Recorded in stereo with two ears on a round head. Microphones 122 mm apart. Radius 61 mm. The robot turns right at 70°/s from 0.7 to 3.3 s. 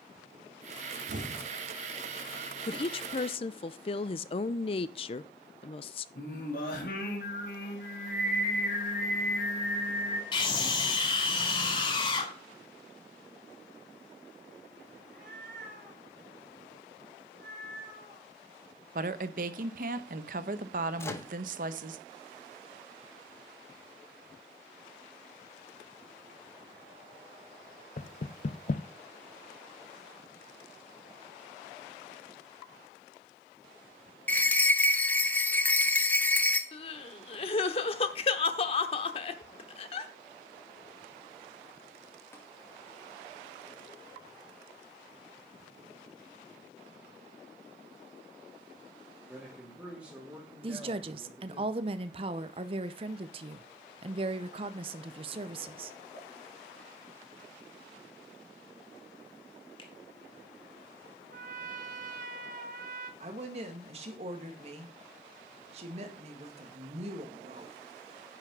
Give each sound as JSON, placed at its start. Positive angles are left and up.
{"t": 1.1, "sound": "an explosion", "side_deg": -65, "distance_m": 1.5}
{"t": 2.7, "sound": "a woman speaking", "azimuth_deg": 55, "distance_m": 0.5}
{"t": 6.2, "sound": "singing", "side_deg": 75, "distance_m": 5.0}
{"t": 10.3, "sound": "a scream", "side_deg": 40, "distance_m": 4.0}
{"t": 15.0, "sound": "a cat meowing", "side_deg": -75, "distance_m": 3.5}
{"t": 18.9, "sound": "a woman speaking", "side_deg": -65, "distance_m": 0.9}
{"t": 21.0, "sound": "a microwave", "side_deg": 20, "distance_m": 0.9}
{"t": 28.0, "sound": "knocking", "side_deg": 55, "distance_m": 0.6}
{"t": 34.3, "sound": "a bell", "side_deg": 10, "distance_m": 0.9}
{"t": 36.7, "sound": "crying", "side_deg": 45, "distance_m": 0.9}
{"t": 42.3, "sound": "tapping", "side_deg": 15, "distance_m": 2.5}
{"t": 49.3, "sound": "a man speaking", "side_deg": -10, "distance_m": 3.0}
{"t": 50.6, "sound": "a woman speaking", "side_deg": -40, "distance_m": 0.7}
{"t": 56.1, "sound": "a pop", "side_deg": 80, "distance_m": 4.0}
{"t": 59.8, "sound": "a finger snap", "side_deg": 40, "distance_m": 2.5}
{"t": 61.3, "sound": "a trumpet", "side_deg": -65, "distance_m": 1.4}
{"t": 63.2, "sound": "a woman speaking", "side_deg": -45, "distance_m": 1.9}